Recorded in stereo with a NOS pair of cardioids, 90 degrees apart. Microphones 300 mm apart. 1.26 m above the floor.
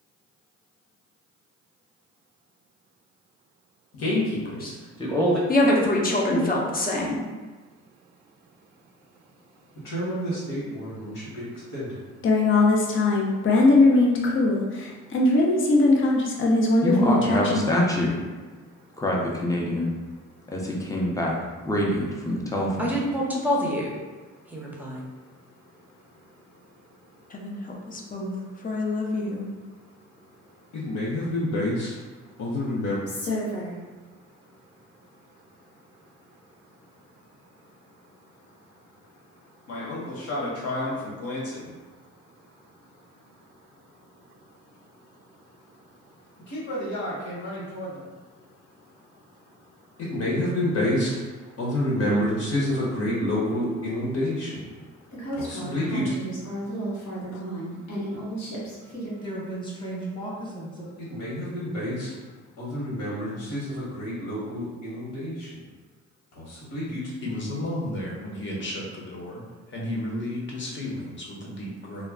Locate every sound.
3.9 s a man speaking: 55° left, 1.0 m; by 5.4 s straight ahead, 1.1 m
5.5 s a woman speaking: 30° left, 0.7 m
9.8 s a man speaking: 70° left, 1.3 m
12.2 s a woman speaking: 45° left, 0.6 m
16.8 s a man speaking: 10° left, 0.6 m
22.8 s a woman speaking: 5° right, 0.7 m
27.3 s a woman speaking: 30° left, 0.5 m
30.7 s a man speaking: 60° left, 0.6 m
33.1 s a woman speaking: 50° left, 1.1 m
39.7 s a man speaking: 50° left, 1.1 m
46.4 s a man speaking: 65° left, 1.2 m
50.0 s a man speaking: 55° left, 1.0 m
55.1 s a woman speaking: 65° left, 1.3 m
59.2 s a woman speaking: 15° left, 1.1 m
61.0 s a man speaking: 65° left, 1.2 m
67.2 s a man speaking: 40° left, 0.9 m